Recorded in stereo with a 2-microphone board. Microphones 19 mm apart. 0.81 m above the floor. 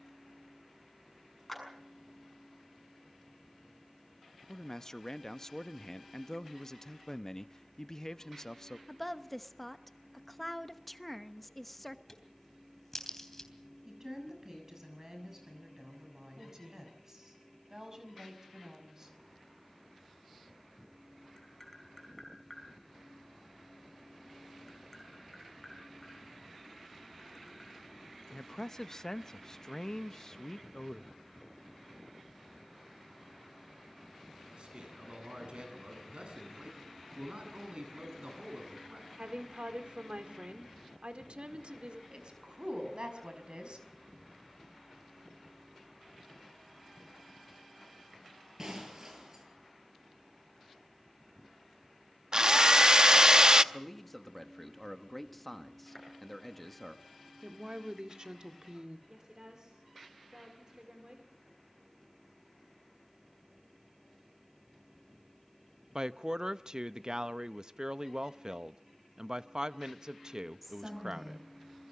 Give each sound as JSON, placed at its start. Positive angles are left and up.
{"t": 1.5, "sound": "a clap", "side_deg": 10, "distance_m": 7.5}
{"t": 4.5, "sound": "a man speaking", "side_deg": 30, "distance_m": 0.6}
{"t": 8.9, "sound": "a woman speaking", "side_deg": 10, "distance_m": 0.9}
{"t": 12.1, "sound": "a crack", "side_deg": 15, "distance_m": 3.5}
{"t": 13.8, "sound": "a woman speaking", "side_deg": -30, "distance_m": 7.0}
{"t": 16.4, "sound": "a woman speaking", "side_deg": -25, "distance_m": 5.0}
{"t": 21.4, "sound": "tapping", "side_deg": 20, "distance_m": 4.0}
{"t": 28.3, "sound": "a man speaking", "side_deg": 30, "distance_m": 0.6}
{"t": 34.5, "sound": "a man speaking", "side_deg": -60, "distance_m": 8.5}
{"t": 39.2, "sound": "a woman speaking", "side_deg": -80, "distance_m": 2.0}
{"t": 42.1, "sound": "a woman speaking", "side_deg": -55, "distance_m": 5.0}
{"t": 48.6, "sound": "breaking glass", "side_deg": -35, "distance_m": 7.5}
{"t": 52.3, "sound": "a drill", "side_deg": -35, "distance_m": 0.7}
{"t": 53.7, "sound": "a man speaking", "side_deg": 5, "distance_m": 1.5}
{"t": 56.0, "sound": "a clap", "side_deg": 10, "distance_m": 8.5}
{"t": 57.4, "sound": "a woman speaking", "side_deg": -50, "distance_m": 1.6}
{"t": 59.1, "sound": "a woman speaking", "side_deg": -45, "distance_m": 3.0}
{"t": 66.0, "sound": "a woman speaking", "side_deg": -40, "distance_m": 0.6}
{"t": 70.6, "sound": "a woman speaking", "side_deg": 0, "distance_m": 5.0}